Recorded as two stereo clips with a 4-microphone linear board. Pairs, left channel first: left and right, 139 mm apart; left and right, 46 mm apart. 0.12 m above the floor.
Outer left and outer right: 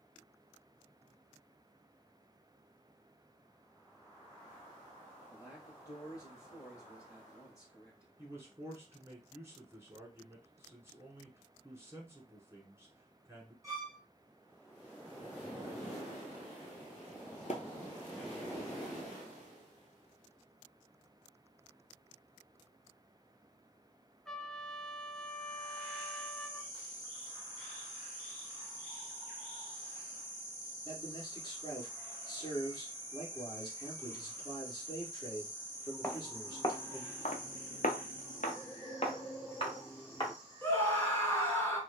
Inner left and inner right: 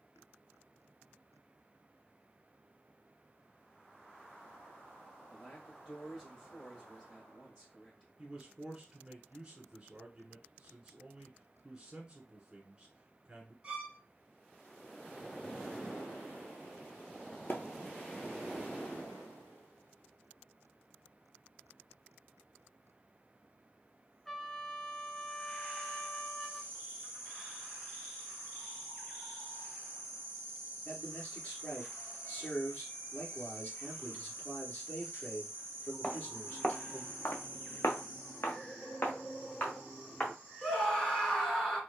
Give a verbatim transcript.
The lack of doors and floors was at once corrected. He was forced to make use of this argument, since only through sensible things can That domestic strife serves, likewise, amply to supply the slave trade from the prisoners.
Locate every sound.
5.3 s a man speaking: 25° left (ahead or behind), 3 m
8.2 s a man speaking: 20° right (ahead or behind), 1.1 m
13.6 s a violin: 25° right (ahead or behind), 1.5 m
17.5 s a splash: 55° left (ahead or behind), 1.0 m
24.2 s a trumpet: 5° left (ahead or behind), 0.6 m
30.9 s a man speaking: 35° left (ahead or behind), 2 m
36.0 s footsteps: 15° left (ahead or behind), 1.5 m; by 40.3 s 35° left (ahead or behind), 2.5 m
40.6 s a scream: 20° left (ahead or behind), 1.1 m